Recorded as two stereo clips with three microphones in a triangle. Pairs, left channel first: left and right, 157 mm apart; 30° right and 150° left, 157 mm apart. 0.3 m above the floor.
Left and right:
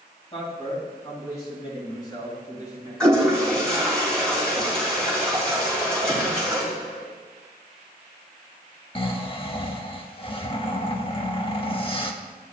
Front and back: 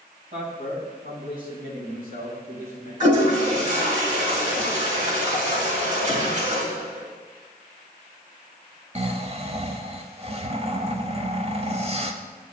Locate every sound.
0.3 s a man speaking: 130° left, 2.0 m; by 2.9 s 155° left, 3 m
3.0 s a toilet flushing: 175° left, 3 m
8.9 s snoring: 125° left, 0.6 m